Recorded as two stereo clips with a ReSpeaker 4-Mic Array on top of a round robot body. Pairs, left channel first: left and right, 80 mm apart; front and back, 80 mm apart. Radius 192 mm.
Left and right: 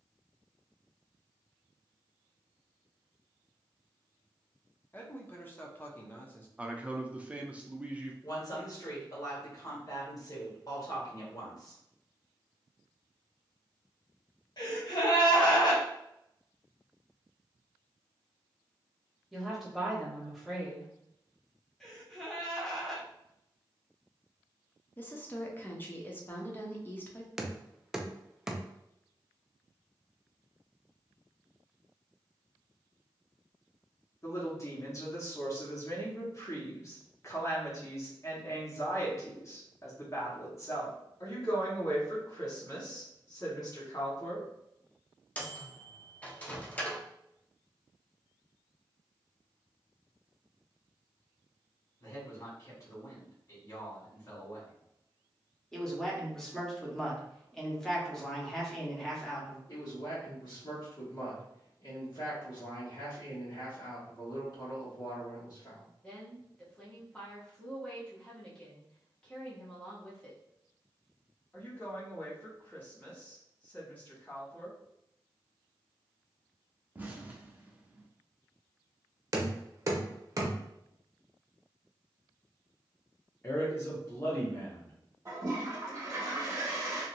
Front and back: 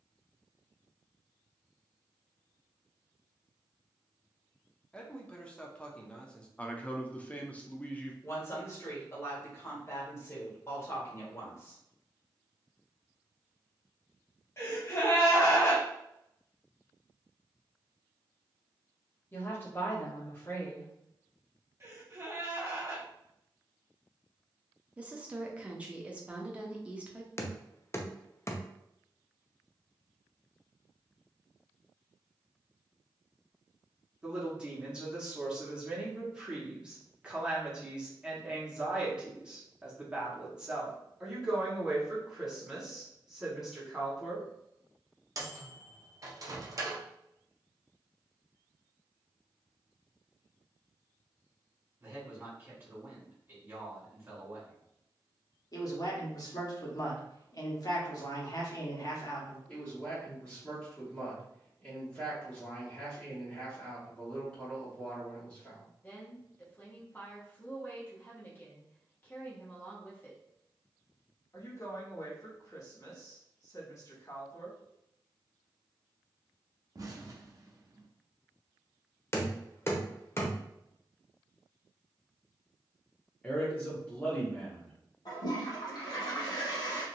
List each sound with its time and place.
4.9 s a man speaking: 60° left, 1.0 m
6.6 s a man speaking: 45° right, 0.8 m
8.2 s a woman speaking: 50° left, 1.8 m
14.6 s a gasp: 55° left, 1.1 m
19.3 s a woman speaking: 5° right, 1.4 m
21.8 s a gasp: 170° left, 1.3 m
25.0 s a woman speaking: 125° left, 1.0 m
27.4 s knocking: 15° right, 0.7 m
34.2 s a woman speaking: 105° left, 1.6 m
41.2 s a woman speaking: 95° left, 1.9 m
45.4 s a microwave: 155° left, 0.9 m
52.0 s a man speaking: 130° left, 1.9 m
55.7 s a man speaking: 5° left, 1.4 m
59.7 s a man speaking: 65° left, 1.6 m
66.0 s a woman speaking: 25° left, 1.2 m
71.5 s a woman speaking: 30° left, 2.0 m
77.0 s an explosion: 155° right, 0.9 m
79.3 s knocking: 50° right, 0.9 m
83.4 s a man speaking: 60° left, 1.1 m
85.2 s a toilet flushing: 35° right, 1.0 m